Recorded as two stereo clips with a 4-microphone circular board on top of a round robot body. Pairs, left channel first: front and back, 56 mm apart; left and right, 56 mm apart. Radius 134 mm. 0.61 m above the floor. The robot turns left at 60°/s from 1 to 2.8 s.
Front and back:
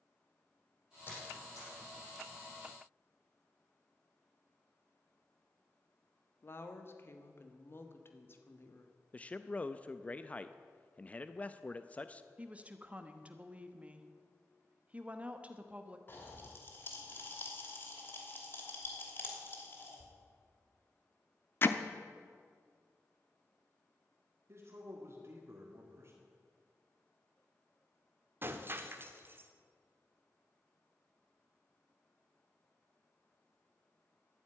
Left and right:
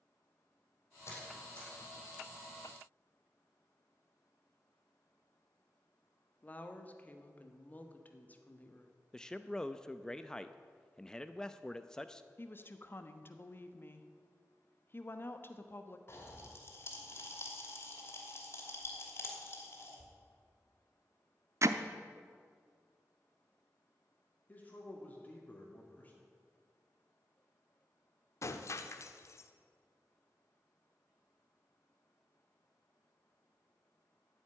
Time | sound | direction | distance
1.1 | a squeak | 55° left | 7 m
6.4 | a woman speaking | 35° left | 1.6 m
9.1 | a man speaking | 25° left | 0.7 m
12.4 | a woman speaking | 120° left | 1.3 m
16.1 | a pop | 50° left | 3 m
21.6 | hammering | 55° right | 0.6 m
24.5 | a man speaking | 145° left | 2.5 m
28.4 | breaking glass | 125° left | 0.8 m